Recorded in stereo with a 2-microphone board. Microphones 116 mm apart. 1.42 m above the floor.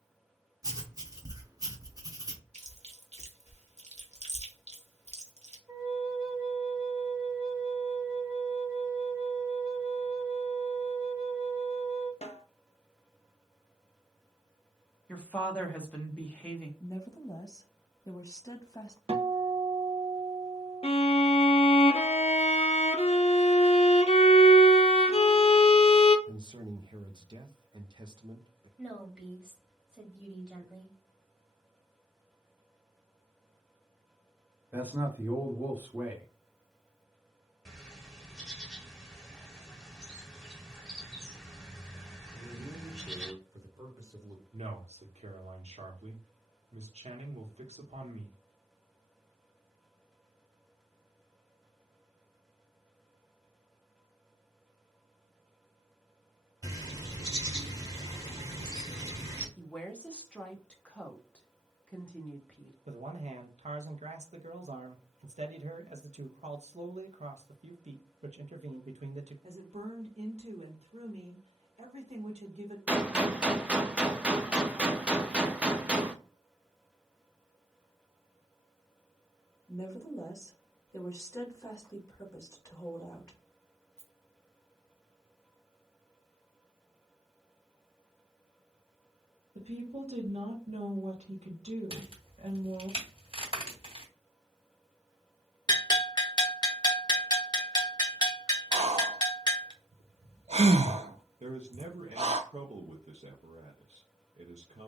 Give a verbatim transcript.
Your father has been behaving. Nevertheless, they were steadfast. Concerning Herod's death and testament. No, Beast, said Beauty gently. That's not the old wolf's way. For the purpose of Luke. No, said Caroline sharply. Miss Channing will fix upon me. He wears a striped coat, continued Pete. With one hand, Tarzan grasped the girl's arm and steadied her as the two crawled slowly across the few feet which intervened between the two. As it burned into and through me, everything which had given... Nevertheless, they were steadfastly purposed to hold out. The people did not know what he could do, and were... There is never any trouble with this apparatus. It has come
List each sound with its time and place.
0.6 s writing: 30° right (ahead or behind), 0.9 m
2.5 s chewing: 70° right (ahead or behind), 1.1 m
5.7 s a flute: 30° right (ahead or behind), 1.2 m
12.2 s a snare drum: 70° left (ahead or behind), 0.7 m
15.1 s a woman speaking: 10° left (ahead or behind), 1.1 m
16.8 s a woman speaking: 30° left (ahead or behind), 0.8 m
19.1 s a guitar: 55° right (ahead or behind), 0.7 m
20.8 s a violin: 60° left (ahead or behind), 0.5 m
26.3 s a man speaking: 40° right (ahead or behind), 0.7 m
28.8 s a woman speaking: 5° right (ahead or behind), 2 m
34.7 s a man speaking: 15° right (ahead or behind), 1.1 m
37.6 s a bird: 5° left (ahead or behind), 1.1 m
42.3 s a man speaking: 30° right (ahead or behind), 1.3 m
44.5 s a man speaking: 70° right (ahead or behind), 1.2 m
56.6 s a bird: 35° left (ahead or behind), 2 m
59.6 s a woman speaking: 10° left (ahead or behind), 0.9 m
62.9 s a man speaking: 85° right, 0.8 m
69.4 s a woman speaking: 70° right (ahead or behind), 1.2 m
72.9 s a gunshot: 10° right (ahead or behind), 0.5 m
79.7 s a woman speaking: 30° left (ahead or behind), 1.6 m
84.0 s a rattle: 65° right (ahead or behind), 1.5 m
89.5 s a woman speaking: 75° right (ahead or behind), 1.3 m
91.9 s a crack: 50° right (ahead or behind), 1.6 m
95.7 s a bell: 35° left (ahead or behind), 0.8 m
98.7 s breathing: 65° right (ahead or behind), 0.5 m
101.4 s a man speaking: 75° right (ahead or behind), 0.7 m